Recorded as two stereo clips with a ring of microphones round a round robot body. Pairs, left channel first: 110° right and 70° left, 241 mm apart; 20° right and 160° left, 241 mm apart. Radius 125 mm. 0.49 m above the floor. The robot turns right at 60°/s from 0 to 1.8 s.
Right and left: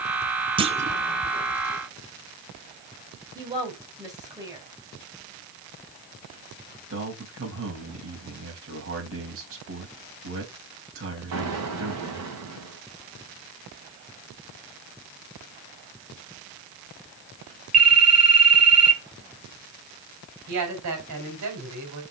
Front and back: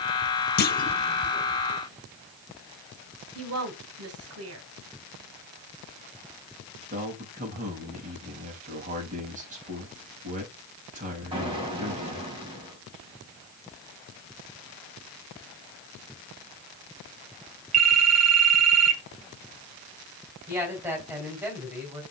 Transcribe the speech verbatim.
He won't, Miss Clear. Doll would come home in the evening after a hard day's sport, wet, tired, and dirty. He added that an indemnity would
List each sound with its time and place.
0.6 s a clunk: 5° left, 0.7 m; by 1.0 s 30° left, 0.7 m
3.4 s a woman speaking: 140° left, 2.5 m
6.9 s a man speaking: 100° left, 4 m
11.3 s an explosion: 85° left, 4 m
17.7 s a phone ringing: 125° left, 3 m
20.5 s a man speaking: 75° left, 4.5 m